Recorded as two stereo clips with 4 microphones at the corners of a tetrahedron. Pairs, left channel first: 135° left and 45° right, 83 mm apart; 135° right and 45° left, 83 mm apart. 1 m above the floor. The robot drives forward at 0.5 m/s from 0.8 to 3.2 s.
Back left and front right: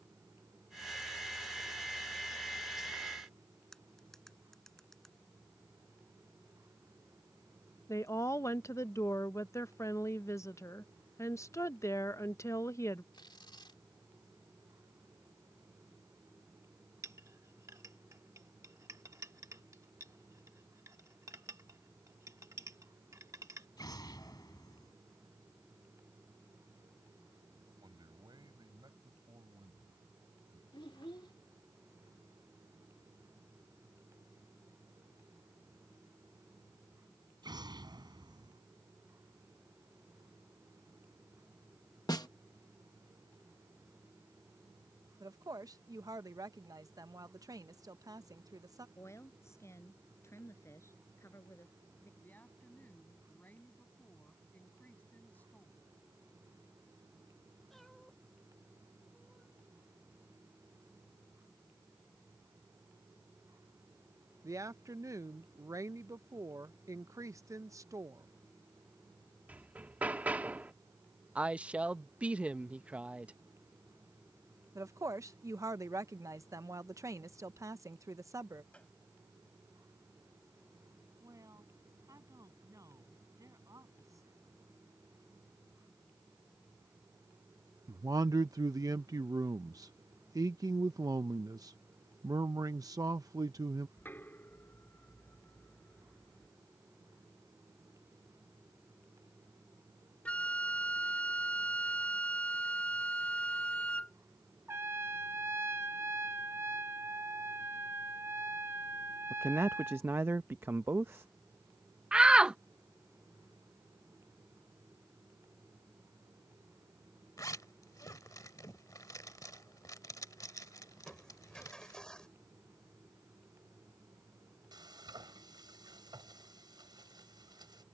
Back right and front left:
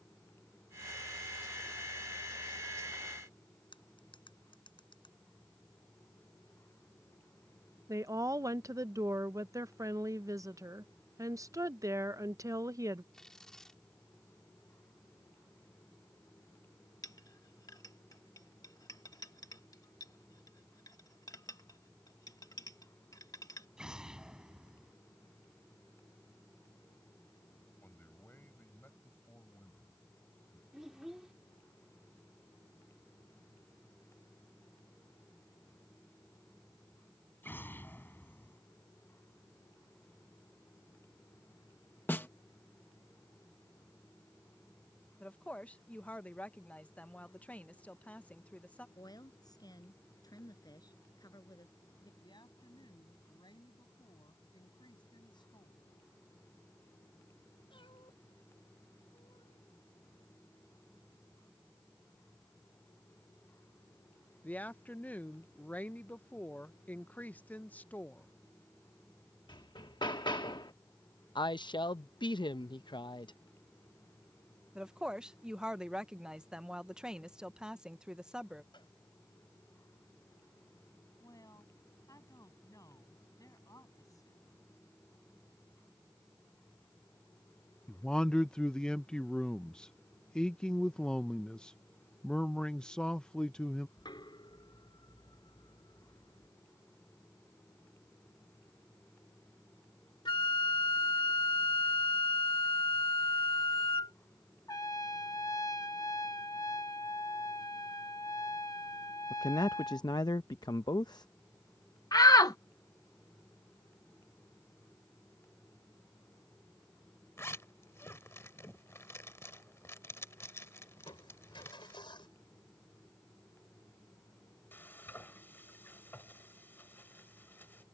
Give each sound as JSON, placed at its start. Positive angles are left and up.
{"t": 3.7, "sound": "cutlery clinking", "azimuth_deg": -140}
{"t": 7.9, "sound": "a woman speaking", "azimuth_deg": 90}
{"t": 13.1, "sound": "tearing paper", "azimuth_deg": 140}
{"t": 17.0, "sound": "a clink", "azimuth_deg": -95}
{"t": 23.8, "sound": "an explosion", "azimuth_deg": 125}
{"t": 27.8, "sound": "a man speaking", "azimuth_deg": -75}
{"t": 30.7, "sound": "a child speaking", "azimuth_deg": 130}
{"t": 37.4, "sound": "an explosion", "azimuth_deg": -70}
{"t": 42.1, "sound": "a snare drum", "azimuth_deg": 160}
{"t": 45.2, "sound": "a woman speaking", "azimuth_deg": -65}
{"t": 49.0, "sound": "a woman speaking", "azimuth_deg": -170}
{"t": 52.2, "sound": "a woman speaking", "azimuth_deg": -160}
{"t": 57.7, "sound": "a cat meowing", "azimuth_deg": -140}
{"t": 64.4, "sound": "a woman speaking", "azimuth_deg": -70}
{"t": 69.5, "sound": "hammering", "azimuth_deg": -115}
{"t": 71.3, "sound": "a woman speaking", "azimuth_deg": -120}
{"t": 74.8, "sound": "a woman speaking", "azimuth_deg": -35}
{"t": 78.7, "sound": "a gunshot", "azimuth_deg": -150}
{"t": 81.2, "sound": "a woman speaking", "azimuth_deg": -90}
{"t": 87.9, "sound": "a man speaking", "azimuth_deg": -60}
{"t": 94.0, "sound": "knocking", "azimuth_deg": -165}
{"t": 100.2, "sound": "a flute", "azimuth_deg": -155}
{"t": 104.7, "sound": "a trumpet", "azimuth_deg": -100}
{"t": 109.3, "sound": "a man speaking", "azimuth_deg": -105}
{"t": 112.1, "sound": "a shout", "azimuth_deg": -120}
{"t": 117.4, "sound": "a zipper", "azimuth_deg": 170}
{"t": 121.0, "sound": "crushing", "azimuth_deg": -145}
{"t": 124.7, "sound": "frying", "azimuth_deg": -70}